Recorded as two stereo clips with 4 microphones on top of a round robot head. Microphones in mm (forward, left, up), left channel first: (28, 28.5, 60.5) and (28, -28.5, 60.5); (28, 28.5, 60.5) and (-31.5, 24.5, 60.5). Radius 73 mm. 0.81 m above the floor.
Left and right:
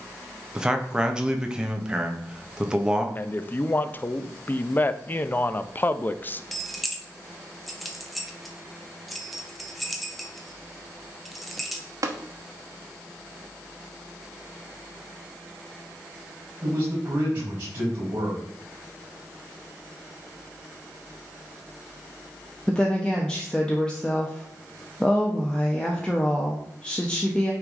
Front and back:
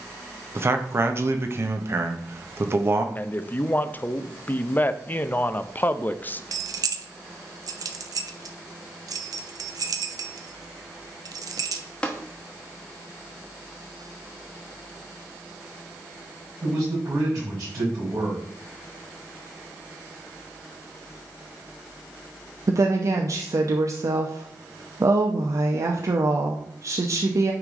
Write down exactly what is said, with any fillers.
The fact gradually became apparent that the law... And if you want to be let in on a public... It was the bridge which did the work. But then again, she said to herself, oh, why, after all, should she be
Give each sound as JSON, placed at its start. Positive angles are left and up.
{"t": 0.6, "sound": "a man speaking", "azimuth_deg": -160, "distance_m": 0.9}
{"t": 3.1, "sound": "a man speaking", "azimuth_deg": 50, "distance_m": 0.5}
{"t": 6.5, "sound": "keys jangling", "azimuth_deg": 180, "distance_m": 0.7}
{"t": 12.0, "sound": "tapping", "azimuth_deg": -70, "distance_m": 1.0}
{"t": 16.6, "sound": "a man speaking", "azimuth_deg": -145, "distance_m": 4.5}
{"t": 22.7, "sound": "a woman speaking", "azimuth_deg": 165, "distance_m": 0.8}